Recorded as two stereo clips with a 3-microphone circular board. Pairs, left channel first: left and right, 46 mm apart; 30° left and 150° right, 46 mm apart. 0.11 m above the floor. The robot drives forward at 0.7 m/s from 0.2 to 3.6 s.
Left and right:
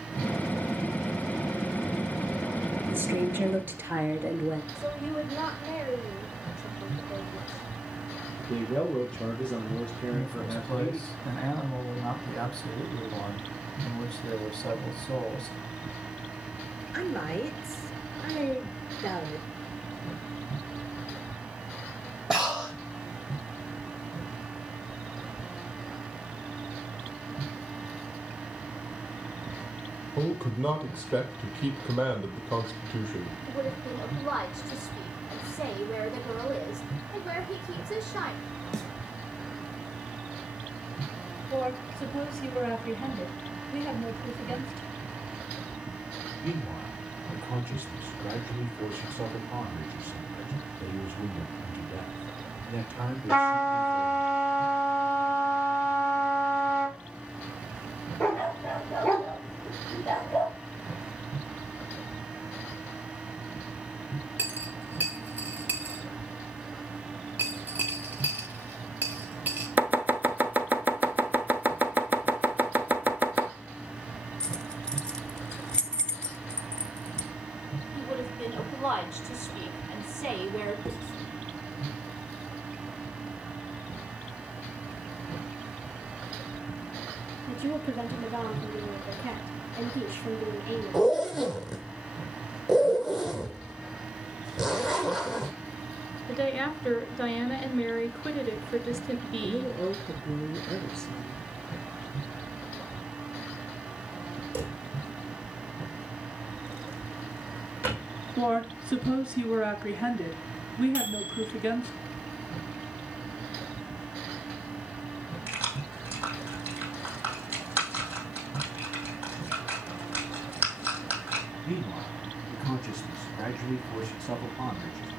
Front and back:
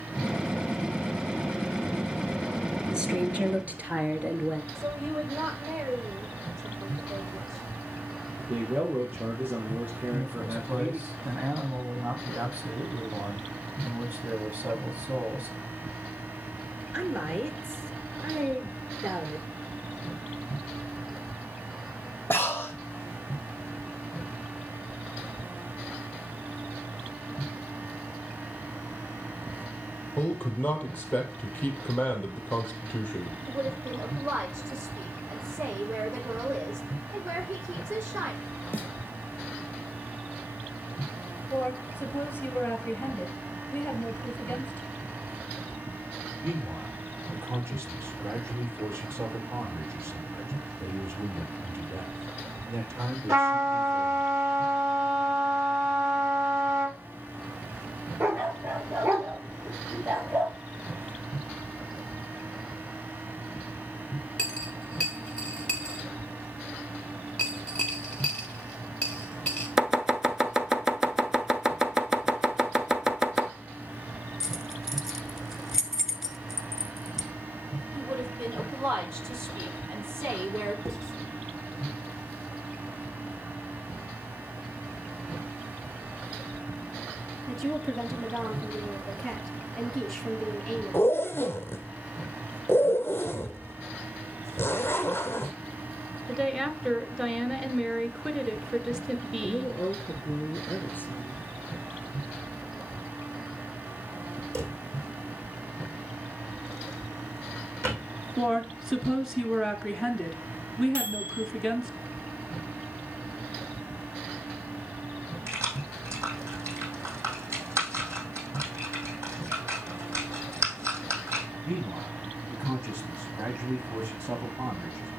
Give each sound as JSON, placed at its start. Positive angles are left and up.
{"t": 2.9, "sound": "a woman speaking", "azimuth_deg": -80, "distance_m": 1.6}
{"t": 4.8, "sound": "a woman speaking", "azimuth_deg": -170, "distance_m": 6.0}
{"t": 8.4, "sound": "a man speaking", "azimuth_deg": 160, "distance_m": 4.5}
{"t": 10.1, "sound": "a man speaking", "azimuth_deg": 170, "distance_m": 4.5}
{"t": 16.9, "sound": "a woman speaking", "azimuth_deg": -175, "distance_m": 1.9}
{"t": 22.3, "sound": "breathing", "azimuth_deg": -10, "distance_m": 1.8}
{"t": 30.2, "sound": "a man speaking", "azimuth_deg": -30, "distance_m": 3.0}
{"t": 33.4, "sound": "a woman speaking", "azimuth_deg": -175, "distance_m": 6.0}
{"t": 38.7, "sound": "a snare drum", "azimuth_deg": 20, "distance_m": 0.8}
{"t": 41.5, "sound": "a woman speaking", "azimuth_deg": -10, "distance_m": 2.5}
{"t": 46.4, "sound": "a man speaking", "azimuth_deg": -140, "distance_m": 3.0}
{"t": 53.3, "sound": "a trumpet", "azimuth_deg": -170, "distance_m": 4.0}
{"t": 58.2, "sound": "a dog barking", "azimuth_deg": 165, "distance_m": 6.0}
{"t": 64.4, "sound": "a dropped coin", "azimuth_deg": -35, "distance_m": 1.7}
{"t": 69.8, "sound": "chopping", "azimuth_deg": -80, "distance_m": 1.0}
{"t": 74.4, "sound": "keys jangling", "azimuth_deg": 135, "distance_m": 1.0}
{"t": 77.9, "sound": "a woman speaking", "azimuth_deg": -165, "distance_m": 3.5}
{"t": 80.8, "sound": "writing", "azimuth_deg": -170, "distance_m": 6.0}
{"t": 87.5, "sound": "a woman speaking", "azimuth_deg": -55, "distance_m": 2.5}
{"t": 90.9, "sound": "a zipper", "azimuth_deg": -5, "distance_m": 1.1}
{"t": 96.3, "sound": "a woman speaking", "azimuth_deg": 165, "distance_m": 1.2}
{"t": 99.4, "sound": "a woman speaking", "azimuth_deg": 15, "distance_m": 1.9}
{"t": 104.5, "sound": "a drawer", "azimuth_deg": -135, "distance_m": 3.0}
{"t": 108.4, "sound": "a woman speaking", "azimuth_deg": -85, "distance_m": 1.3}
{"t": 111.0, "sound": "a microwave", "azimuth_deg": -130, "distance_m": 1.7}
{"t": 115.5, "sound": "keys jangling", "azimuth_deg": -140, "distance_m": 3.5}
{"t": 121.7, "sound": "a man speaking", "azimuth_deg": 175, "distance_m": 5.5}